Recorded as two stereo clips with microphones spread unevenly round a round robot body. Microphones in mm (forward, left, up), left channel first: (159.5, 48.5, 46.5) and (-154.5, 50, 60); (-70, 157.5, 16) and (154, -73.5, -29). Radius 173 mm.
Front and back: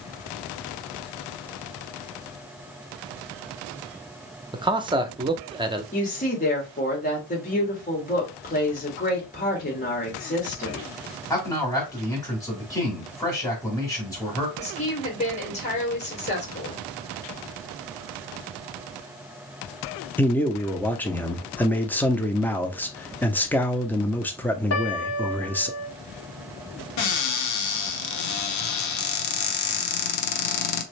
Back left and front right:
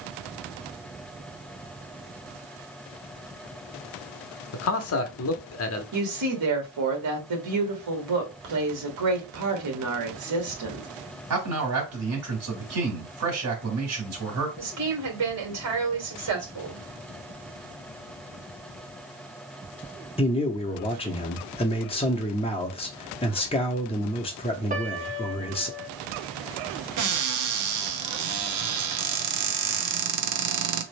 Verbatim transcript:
The Cossack looked at it. You see, therefore, that the beautiful book plays a great part in our existence. Half an hour after the entrance of the king, fresh acclamations were heard. The scheme had been entirely successful. He knew we were watching him, and made sundry mouths, and scowled in the most threatening way over his...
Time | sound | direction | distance
4.5 | a man speaking | 110° left | 0.7 m
5.9 | a woman speaking | 60° right | 1.6 m
11.3 | a man speaking | 80° right | 1.9 m
14.6 | a woman speaking | 65° right | 2 m
20.2 | a man speaking | 70° left | 0.6 m
24.7 | a piano | 5° left | 1.2 m
27.0 | a cupboard door | 25° right | 0.8 m